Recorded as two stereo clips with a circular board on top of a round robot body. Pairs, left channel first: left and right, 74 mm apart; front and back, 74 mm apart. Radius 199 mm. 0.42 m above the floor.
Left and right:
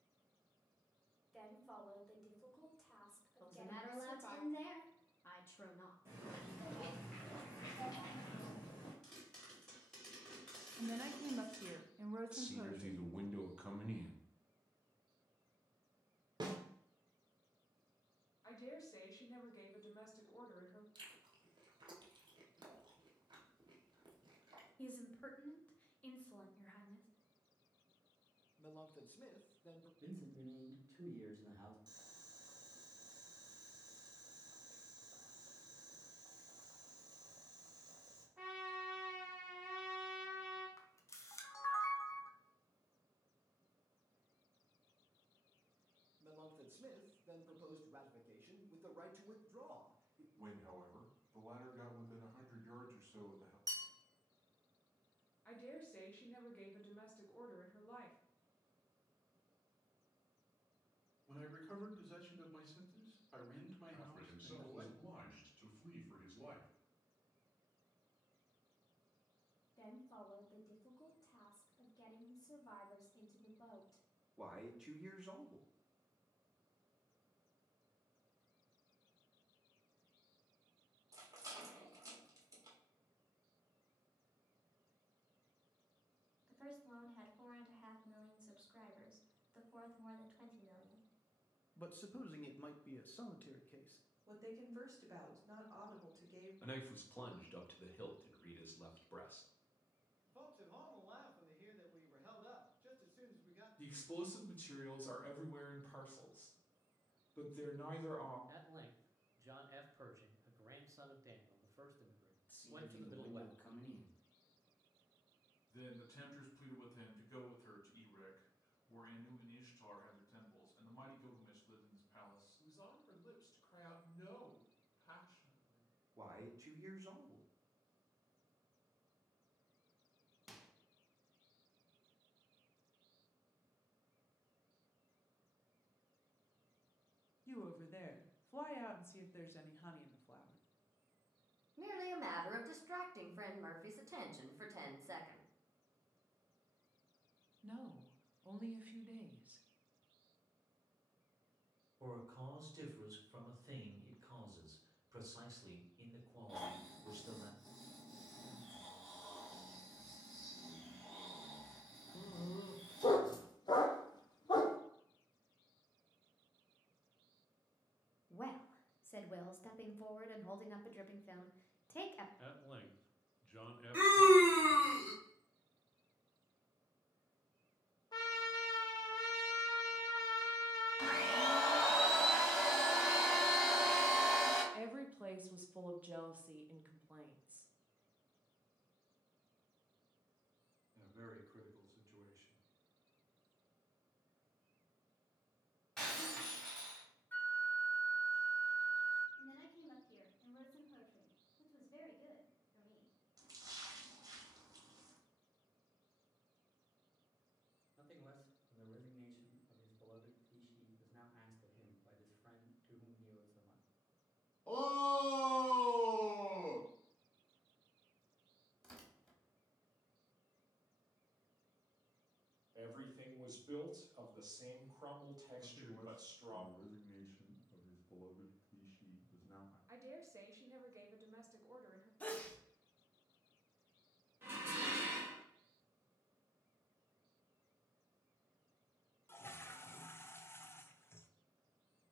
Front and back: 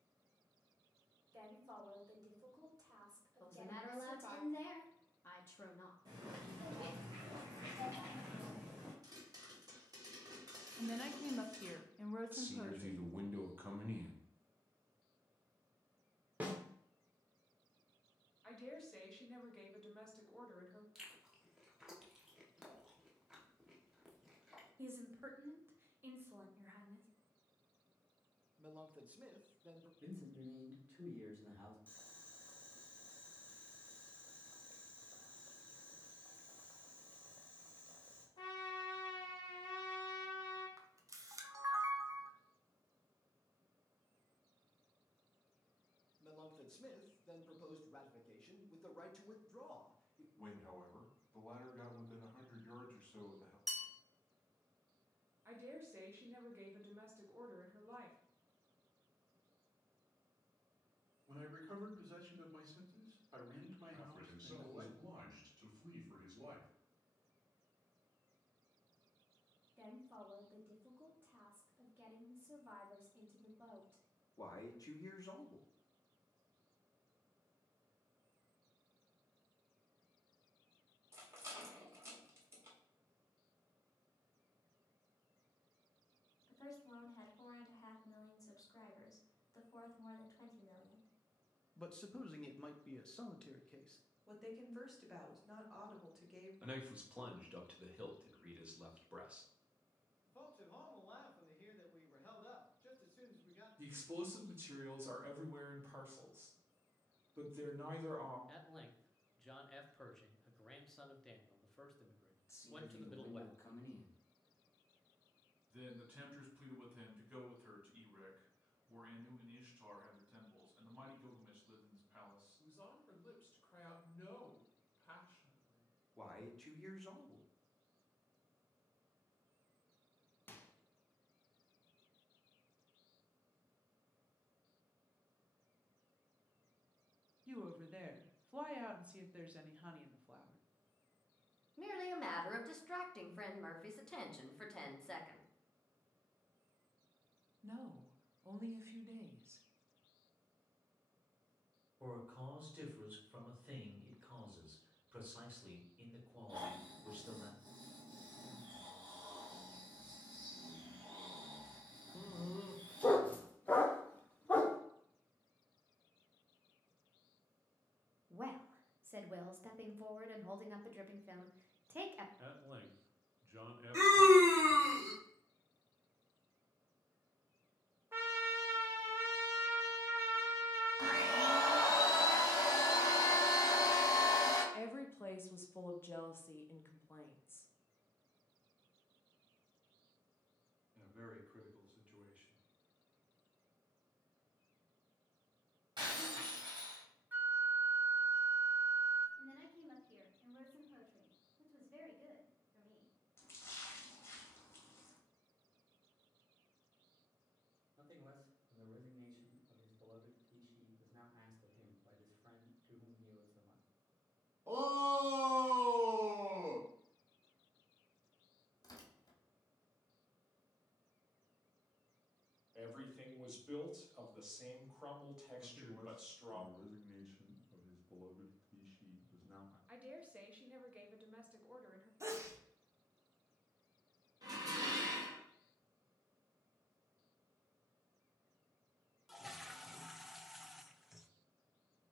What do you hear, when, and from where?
1.3 s a woman speaking: straight behind, 2 m
3.4 s a woman speaking: 45° left, 0.9 m
6.0 s footsteps: 145° right, 1.1 m; by 8.9 s 90° left, 1.1 m
9.0 s a pop: 170° left, 2 m
10.8 s a woman speaking: 75° right, 0.8 m
12.3 s a man speaking: 150° right, 1.2 m
16.4 s a snare drum: 110° right, 0.8 m
18.4 s a woman speaking: 85° left, 1.5 m
20.9 s chewing: 95° right, 0.9 m
24.8 s a woman speaking: 145° left, 1.1 m
28.6 s a man speaking: 130° left, 0.8 m
30.0 s a man speaking: 125° right, 2 m
31.9 s boiling: 70° right, 1.1 m
38.4 s a trumpet: 10° right, 0.8 m
40.8 s a camera shutter: 135° left, 0.7 m
46.2 s a man speaking: 75° right, 1.0 m
50.4 s a man speaking: 60° right, 1.6 m
53.7 s a bell: 95° right, 1.8 m
55.5 s a woman speaking: 150° left, 1.0 m
61.3 s a man speaking: straight behind, 2 m
63.9 s a man speaking: 160° right, 1.8 m
69.8 s a woman speaking: 115° left, 1.3 m
74.4 s a man speaking: 10° right, 1.0 m
81.1 s a rattle: 130° right, 1.6 m
86.5 s a woman speaking: 20° right, 1.6 m
91.8 s a man speaking: 65° left, 0.8 m
94.3 s a woman speaking: 95° right, 1.6 m
96.6 s a man speaking: 125° left, 1.2 m
100.3 s a man speaking: 45° right, 1.4 m
103.8 s a man speaking: 145° left, 1.7 m
108.5 s a man speaking: 80° right, 1.0 m
112.5 s a man speaking: 35° left, 1.4 m
115.7 s a man speaking: 110° left, 2.0 m
122.6 s a woman speaking: 75° left, 1.2 m
126.2 s a man speaking: 85° right, 1.1 m
130.5 s a microwave: 5° right, 0.8 m
137.5 s a woman speaking: 120° left, 0.8 m
141.8 s a woman speaking: 75° right, 1.1 m
147.6 s a woman speaking: 150° right, 0.9 m
152.0 s a man speaking: 115° right, 2.0 m
156.5 s snoring: straight behind, 1.6 m
162.2 s a dog barking: 70° left, 0.5 m
168.3 s a woman speaking: 135° left, 0.9 m
172.4 s a man speaking: 160° left, 1.0 m
173.9 s a scream: 145° right, 1.9 m
178.1 s a trumpet: 120° left, 0.7 m
181.0 s a blender: straight ahead, 1.6 m
184.7 s a woman speaking: 35° right, 0.9 m
190.9 s a man speaking: 115° right, 1.3 m
196.0 s breaking glass: 170° left, 1.9 m
197.3 s a flute: 135° left, 0.9 m
199.4 s a woman speaking: 125° left, 1.5 m
203.4 s a splash: 55° right, 1.0 m
208.0 s a man speaking: 175° left, 2 m
214.7 s a shout: 150° left, 1.3 m
218.8 s tearing paper: 10° left, 1.4 m
222.8 s a man speaking: 100° right, 1.6 m
225.6 s a man speaking: 100° left, 1.1 m
229.9 s a woman speaking: 115° right, 1.0 m
232.2 s a sneeze: 150° left, 1.0 m
234.4 s dishes clattering: 150° right, 1.2 m
239.3 s a toilet flushing: 95° left, 0.6 m